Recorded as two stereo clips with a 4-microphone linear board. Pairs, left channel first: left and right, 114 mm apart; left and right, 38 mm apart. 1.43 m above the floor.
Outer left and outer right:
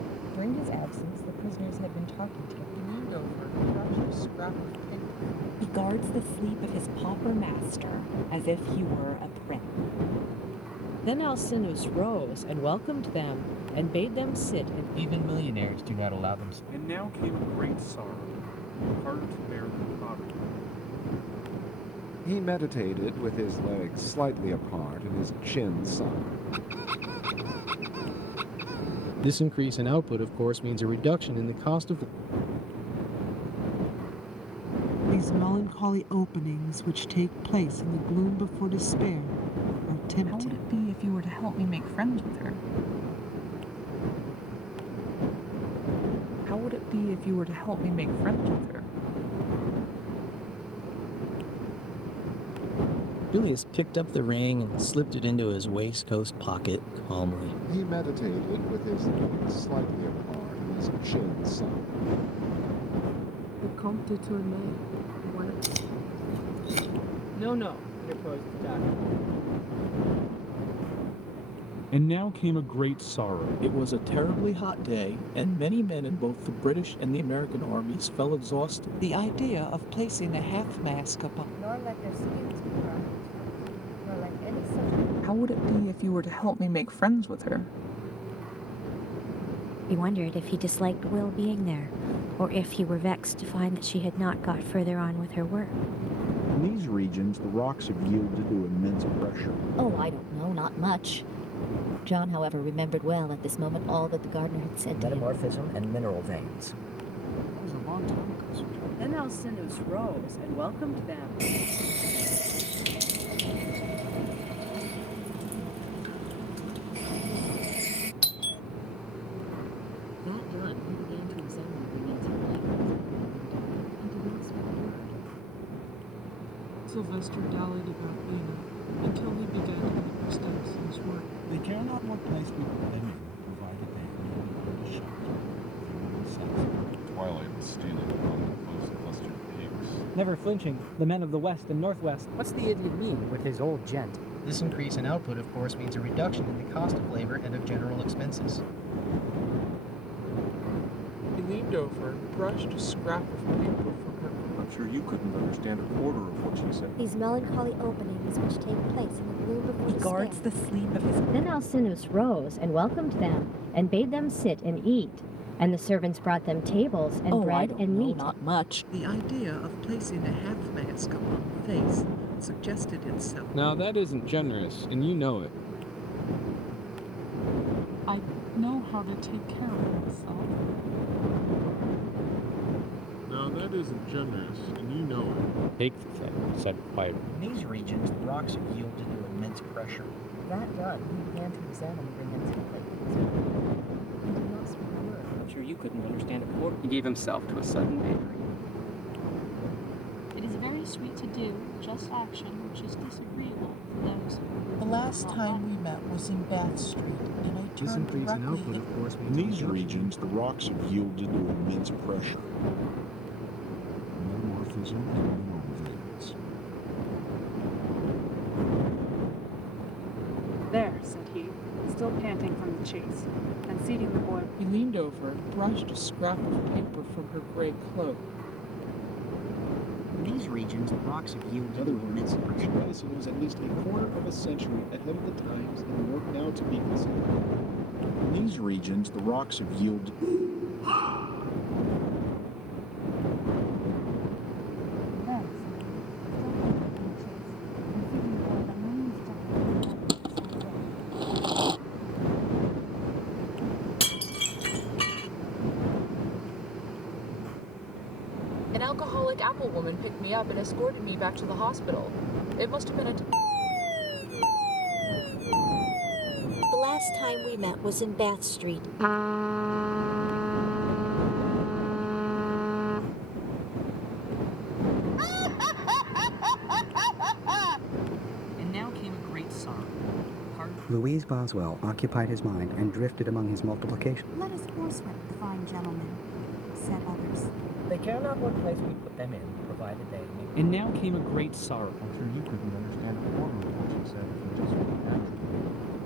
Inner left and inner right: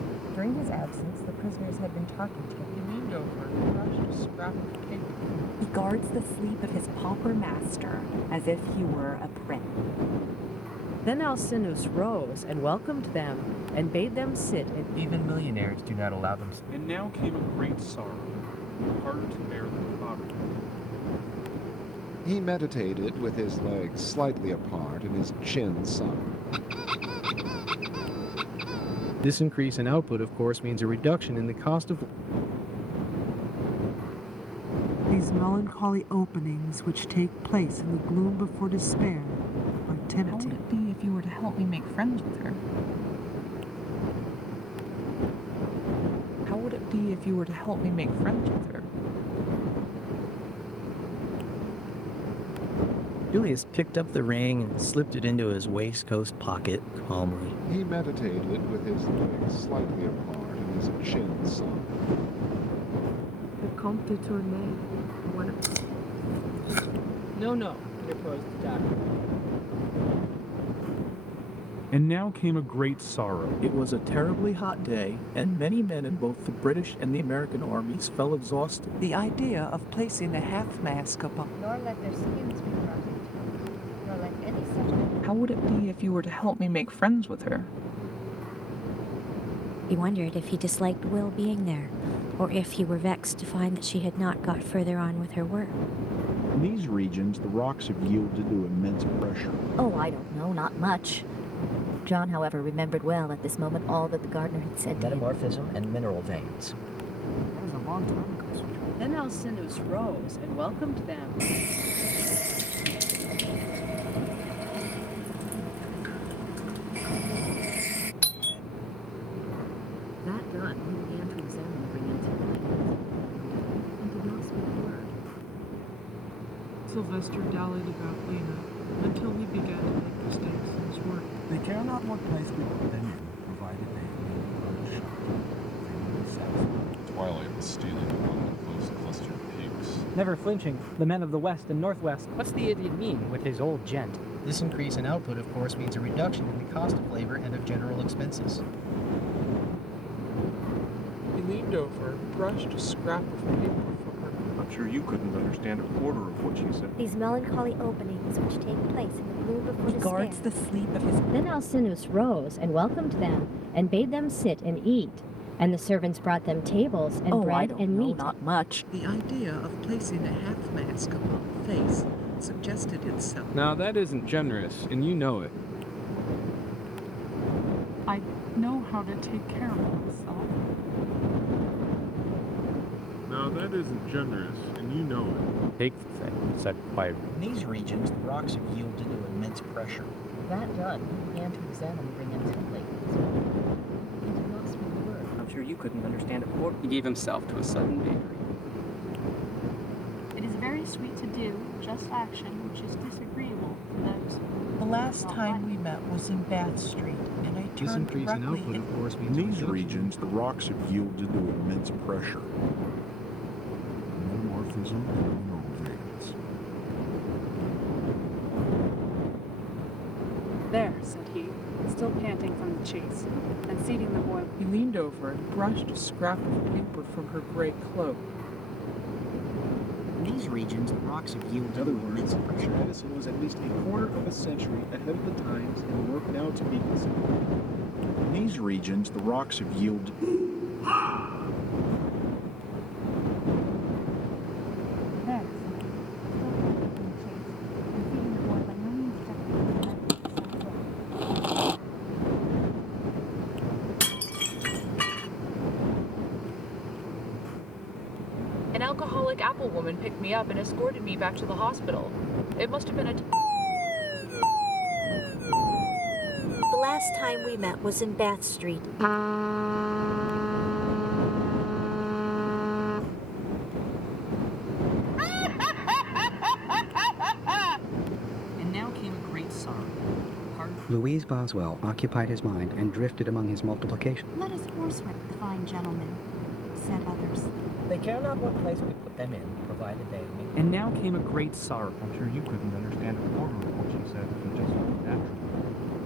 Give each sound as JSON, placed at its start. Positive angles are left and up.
{"t": 0.3, "sound": "a woman speaking", "side_deg": 85}
{"t": 2.8, "sound": "a woman speaking", "side_deg": 40}
{"t": 5.6, "sound": "a woman speaking", "side_deg": 80}
{"t": 11.1, "sound": "a woman speaking", "side_deg": 60}
{"t": 14.9, "sound": "a man speaking", "side_deg": -70}
{"t": 16.7, "sound": "a man speaking", "side_deg": 20}
{"t": 22.2, "sound": "a man speaking", "side_deg": 20}
{"t": 26.5, "sound": "a squeak", "side_deg": -20}
{"t": 29.2, "sound": "a man speaking", "side_deg": -50}
{"t": 35.1, "sound": "a woman speaking", "side_deg": 70}
{"t": 40.3, "sound": "a woman speaking", "side_deg": 0}
{"t": 46.5, "sound": "a woman speaking", "side_deg": -15}
{"t": 53.3, "sound": "a man speaking", "side_deg": 50}
{"t": 57.7, "sound": "a man speaking", "side_deg": 35}
{"t": 63.6, "sound": "a woman speaking", "side_deg": -40}
{"t": 65.6, "sound": "chewing", "side_deg": -90}
{"t": 67.3, "sound": "a woman speaking", "side_deg": 15}
{"t": 71.9, "sound": "a man speaking", "side_deg": 60}
{"t": 73.6, "sound": "a woman speaking", "side_deg": 65}
{"t": 79.0, "sound": "a woman speaking", "side_deg": 65}
{"t": 81.5, "sound": "a woman speaking", "side_deg": -20}
{"t": 85.2, "sound": "a woman speaking", "side_deg": 35}
{"t": 89.9, "sound": "a woman speaking", "side_deg": 10}
{"t": 96.5, "sound": "a man speaking", "side_deg": 25}
{"t": 99.8, "sound": "a woman speaking", "side_deg": -75}
{"t": 105.0, "sound": "a man speaking", "side_deg": -20}
{"t": 107.5, "sound": "a man speaking", "side_deg": -60}
{"t": 109.0, "sound": "a woman speaking", "side_deg": -20}
{"t": 111.4, "sound": "a running tap", "side_deg": -65}
{"t": 118.2, "sound": "a doorbell", "side_deg": 50}
{"t": 120.2, "sound": "a woman speaking", "side_deg": -50}
{"t": 126.9, "sound": "a woman speaking", "side_deg": -45}
{"t": 131.5, "sound": "a man speaking", "side_deg": -85}
{"t": 137.0, "sound": "a man speaking", "side_deg": -15}
{"t": 140.2, "sound": "a man speaking", "side_deg": -70}
{"t": 142.4, "sound": "a man speaking", "side_deg": -30}
{"t": 144.4, "sound": "a man speaking", "side_deg": 5}
{"t": 151.4, "sound": "a woman speaking", "side_deg": 0}
{"t": 154.6, "sound": "a man speaking", "side_deg": -45}
{"t": 157.0, "sound": "a woman speaking", "side_deg": -35}
{"t": 159.9, "sound": "a woman speaking", "side_deg": -5}
{"t": 161.3, "sound": "a woman speaking", "side_deg": 10}
{"t": 167.3, "sound": "a woman speaking", "side_deg": 55}
{"t": 168.9, "sound": "a woman speaking", "side_deg": 5}
{"t": 173.5, "sound": "a man speaking", "side_deg": 55}
{"t": 178.1, "sound": "a woman speaking", "side_deg": -50}
{"t": 183.3, "sound": "a man speaking", "side_deg": -50}
{"t": 185.8, "sound": "a man speaking", "side_deg": -75}
{"t": 187.3, "sound": "a man speaking", "side_deg": 10}
{"t": 190.4, "sound": "a woman speaking", "side_deg": 20}
{"t": 195.4, "sound": "a man speaking", "side_deg": 80}
{"t": 196.8, "sound": "a man speaking", "side_deg": 10}
{"t": 200.3, "sound": "a woman speaking", "side_deg": 55}
{"t": 204.8, "sound": "a woman speaking", "side_deg": 45}
{"t": 207.8, "sound": "a man speaking", "side_deg": -30}
{"t": 209.3, "sound": "a man speaking", "side_deg": -75}
{"t": 214.2, "sound": "a man speaking", "side_deg": -55}
{"t": 220.7, "sound": "a woman speaking", "side_deg": -5}
{"t": 224.6, "sound": "a woman speaking", "side_deg": -70}
{"t": 230.2, "sound": "a man speaking", "side_deg": -5}
{"t": 231.7, "sound": "a man speaking", "side_deg": 85}
{"t": 238.2, "sound": "a man speaking", "side_deg": 50}
{"t": 240.2, "sound": "a shout", "side_deg": -50}
{"t": 245.2, "sound": "a woman speaking", "side_deg": -30}
{"t": 249.8, "sound": "crushing", "side_deg": -45}
{"t": 254.0, "sound": "dishes clattering", "side_deg": 55}
{"t": 258.7, "sound": "a woman speaking", "side_deg": -40}
{"t": 263.3, "sound": "a fire alarm", "side_deg": -85}
{"t": 266.7, "sound": "a woman speaking", "side_deg": -55}
{"t": 269.0, "sound": "a trumpet", "side_deg": -10}
{"t": 275.2, "sound": "laughter", "side_deg": -40}
{"t": 278.6, "sound": "a man speaking", "side_deg": 5}
{"t": 280.9, "sound": "a man speaking", "side_deg": -25}
{"t": 284.3, "sound": "a woman speaking", "side_deg": -25}
{"t": 287.9, "sound": "a man speaking", "side_deg": -15}
{"t": 290.6, "sound": "a man speaking", "side_deg": 75}
{"t": 292.0, "sound": "a man speaking", "side_deg": -40}